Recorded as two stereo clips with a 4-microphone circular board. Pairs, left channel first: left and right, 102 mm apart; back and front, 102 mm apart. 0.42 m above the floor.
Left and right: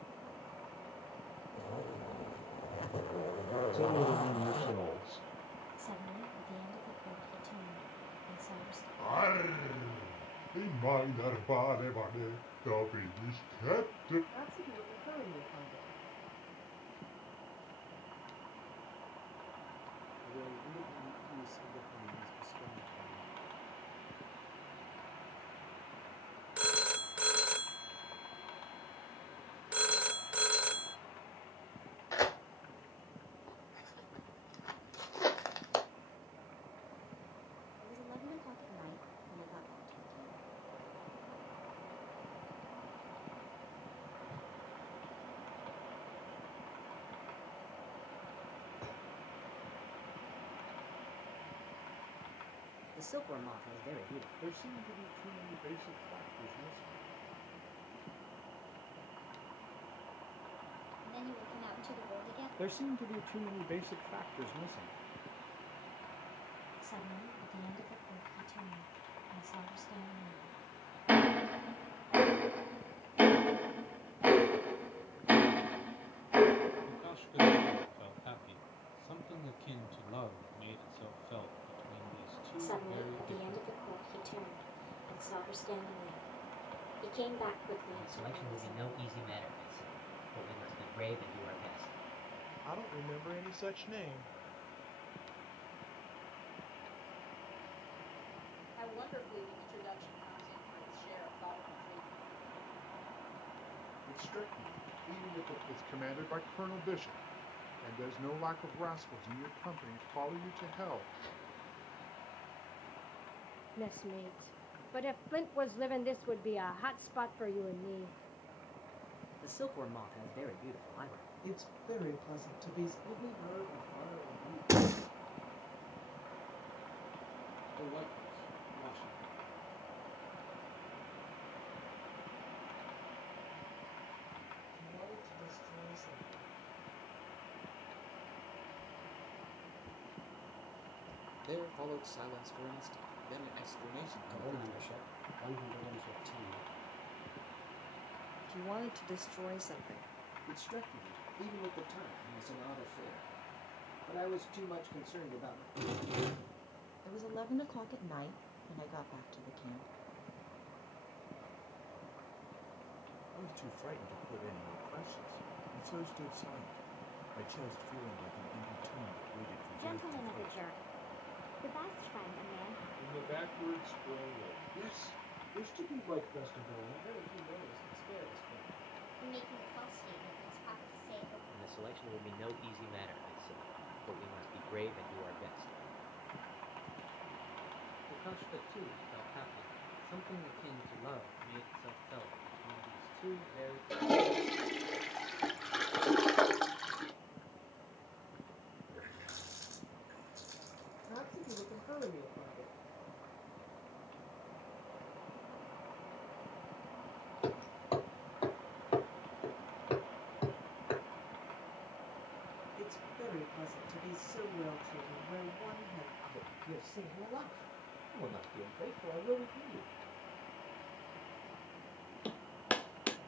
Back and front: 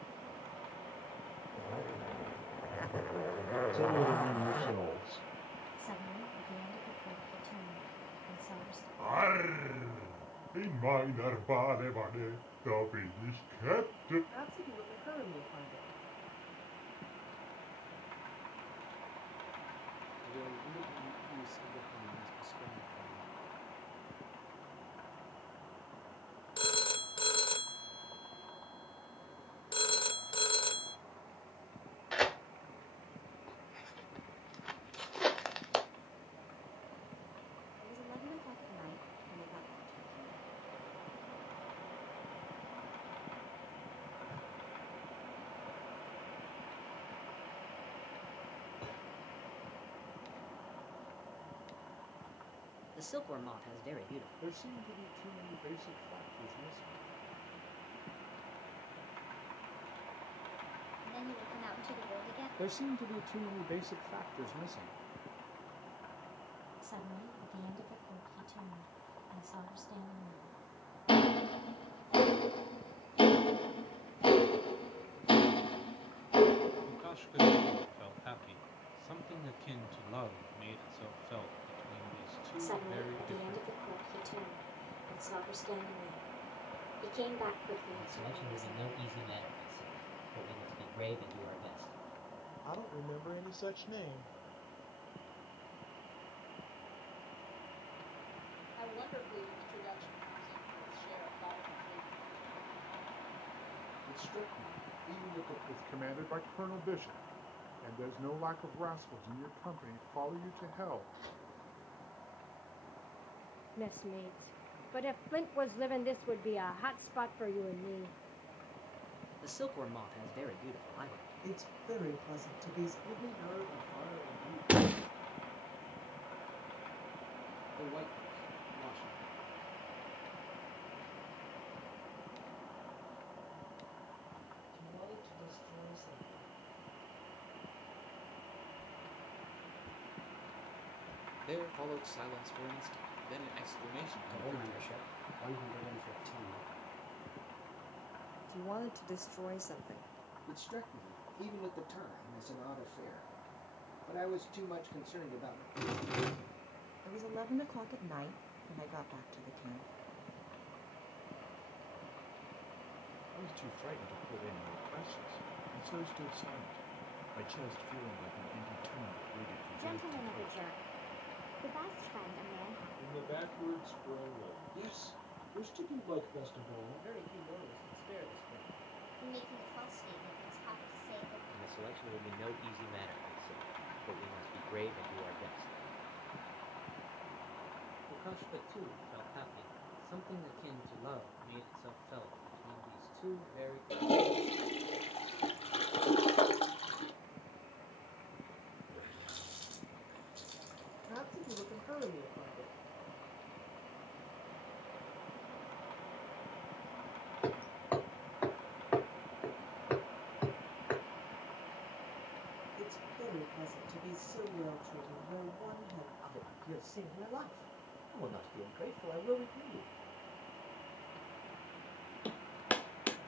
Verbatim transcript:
So what do you mean you kills? Suddenly, at the end of a dreadful tunnel, and Cyrus... Arr! In meiner Badewanne, da bin ich Captain. That's if you look thoroughly upon it. The silkworm moth is very beautiful. There seem to be too many basic factors missing. And then you let them out into the world again? There seem to be too many basic factors missing. Suddenly, at the end of the book, he turned and saw her standing there. Lukashka's heart felt happy. Something akin to love made itself felt between these two Suddenly, very at the end of the court, he turned and saw her standing there. He came back quickly and took Approaching is in no easy matter, he said, but we must be brave and do our best. I don't remember any such name. How wonderfully the introduction comes in for its share of thoughtful treatment. It struck me, even if it is commanded by Colonel Bishop, and there's no lack of rascals in your company follow you to hell. Messmates, but if Flint was living, this would be a hot spot for you and me. The silkworm moth has very beautiful eyebrows. It's very pleasant to be... Give me nerve and fire and breathe. The White House, Washington. He wanted to destroy something. There followed silence for an instant, then an exclamation. Go, membership, one hundred fifteen. He wanted to destroy something. It struck me, even at the time, as an odd affair. But I was too much concerned about it. It was eleven o'clock at night when I got back to the camp. I was too frightened to put any more questions, and so stood silent, my chest feeling like an empty tomb that waited for Gentlemen death to of the jury, the best friend a man had. In the backward Springler. Yes, used to be like best of all. Harry, he knows it's fair to speculate. In making a false statement, it is proper to say... And the selection would be no easy matter, I said, but we must be brave and do our best. Lukashka, too, felt happy. Something akin to love made itself felt between these two very... Perhaps if you look thoroughly, you'll find it. It's very pleasant to be so well treated where one has... Avila, you have saved my life. I will not be ungrateful. I will repay you.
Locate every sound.
1.5 s a zipper: 105° left, 0.6 m
3.7 s a man speaking: 100° left, 3 m
5.8 s a woman speaking: 105° right, 2.5 m
9.0 s singing: 65° left, 1.2 m
14.3 s a woman speaking: 100° left, 2.5 m
20.2 s a man speaking: 90° right, 1.1 m
26.6 s a phone ringing: 165° right, 0.7 m
32.1 s tearing paper: 100° left, 1.0 m
37.8 s a woman speaking: 50° right, 1.5 m
44.3 s a whoosh: 120° right, 0.9 m
48.8 s a thud: 35° right, 4.5 m
53.0 s a man speaking: 95° right, 0.9 m
54.4 s a man speaking: 35° right, 1.7 m
61.0 s a woman speaking: 75° right, 2.5 m
62.6 s a man speaking: 30° right, 1.0 m
66.8 s a woman speaking: 45° left, 2.5 m
71.1 s ticking: 160° right, 0.9 m
76.9 s a man speaking: 90° left, 2 m
82.6 s a woman speaking: 50° left, 4.5 m
87.9 s a man speaking: 10° right, 3.5 m
92.6 s a man speaking: 165° right, 1.1 m
98.8 s a woman speaking: 140° left, 2.5 m
104.1 s a man speaking: 30° left, 2.5 m
105.7 s a man speaking: 5° right, 1.0 m
111.1 s tearing paper: 55° left, 4.5 m
113.8 s a woman speaking: 140° left, 0.8 m
119.4 s a man speaking: 90° left, 1.1 m
121.4 s a woman speaking: 55° left, 2.5 m
123.0 s a man speaking: 85° left, 3 m
124.7 s a door slam: 65° right, 0.7 m
127.8 s a man speaking: 80° left, 3 m
134.7 s a woman speaking: 35° right, 4.5 m
138.8 s a whoosh: 35° right, 3.5 m
141.5 s a man speaking: 80° right, 1.1 m
144.3 s a man speaking: 105° right, 1.9 m
148.5 s a woman speaking: 160° right, 1.0 m
150.5 s a man speaking: 125° left, 2.5 m
155.8 s a rattle: 95° right, 1.6 m
157.1 s a woman speaking: 55° left, 1.3 m
163.3 s a man speaking: 65° left, 1.0 m
169.8 s a woman speaking: 40° left, 0.9 m
173.0 s a man speaking: 165° left, 1.7 m
174.7 s a man speaking: 15° right, 3.5 m
177.0 s a man speaking: 70° left, 1.8 m
179.2 s a woman speaking: 55° left, 4 m
181.5 s a man speaking: 45° right, 0.7 m
188.1 s a man speaking: 40° left, 1.2 m
193.9 s a toilet flushing: straight behind, 1.0 m
198.9 s a running tap: 30° right, 4 m
201.1 s a woman speaking: 80° left, 1.5 m
207.4 s hammering: 105° left, 1.9 m
212.8 s a woman speaking: 10° right, 3 m
216.2 s a man speaking: 60° right, 3 m
222.2 s hammering: 140° left, 0.7 m